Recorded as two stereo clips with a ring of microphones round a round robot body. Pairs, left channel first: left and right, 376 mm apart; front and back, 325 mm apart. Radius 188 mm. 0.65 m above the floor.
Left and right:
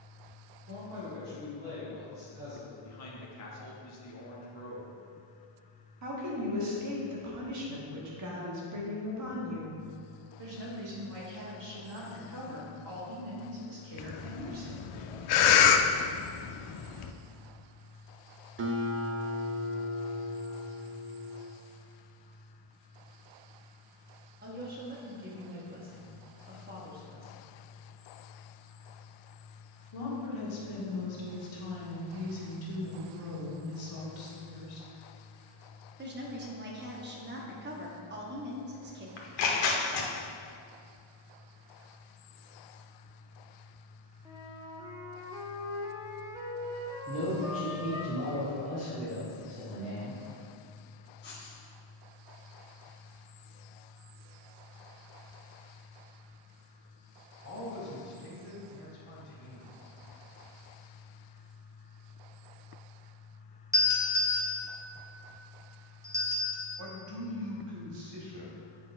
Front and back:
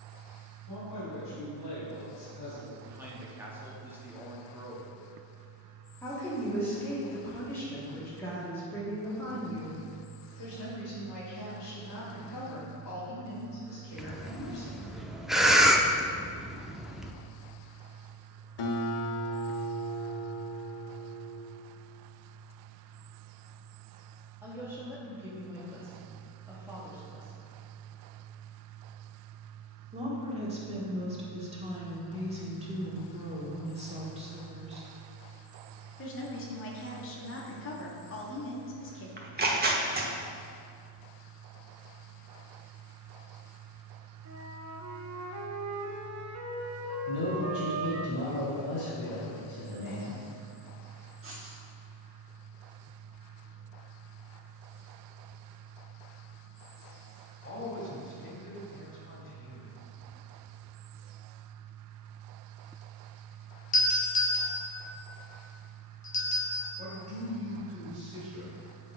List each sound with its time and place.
0.7 s a man speaking: 35° right, 2.5 m
2.8 s a man speaking: 100° left, 1.4 m
6.0 s a woman speaking: 80° right, 1.3 m
10.4 s a woman speaking: 50° right, 2 m
14.0 s breathing: 90° left, 0.6 m
18.6 s a guitar: 30° right, 0.6 m
24.4 s a woman speaking: 105° right, 1.1 m
29.9 s a woman speaking: 110° left, 1.8 m
36.0 s a woman speaking: 40° right, 0.9 m
39.2 s tearing paper: 115° left, 1.1 m
44.2 s a flute: 165° right, 0.7 m
47.1 s a man speaking: 20° right, 1.8 m
51.2 s writing: 145° left, 1.6 m
57.4 s a man speaking: 50° left, 2.0 m
63.7 s a doorbell: 20° right, 1.1 m
66.8 s a man speaking: 110° right, 1.7 m